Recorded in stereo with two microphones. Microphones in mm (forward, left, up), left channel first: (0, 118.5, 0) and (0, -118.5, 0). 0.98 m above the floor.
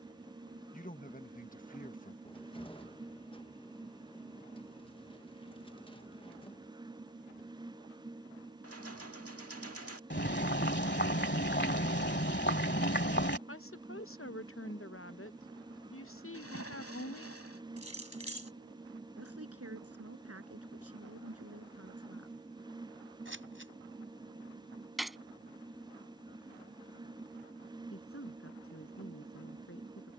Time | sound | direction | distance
0.7 | a man speaking | 35° left (ahead or behind) | ?
2.2 | a cupboard door | 20° left (ahead or behind) | ?
8.6 | keys jangling | 70° right (ahead or behind) | ?
10.1 | boiling | 45° left (ahead or behind) | ?
13.5 | a woman speaking | 60° left (ahead or behind) | ?
16.3 | a splash | 70° left (ahead or behind) | ?
17.8 | keys jangling | 90° left | ?
19.2 | a woman speaking | 70° right (ahead or behind) | ?
23.2 | scissors | 55° right (ahead or behind) | ?
25.0 | a gunshot | centre (ahead or behind) | ?
27.9 | a woman speaking | 60° left (ahead or behind) | ?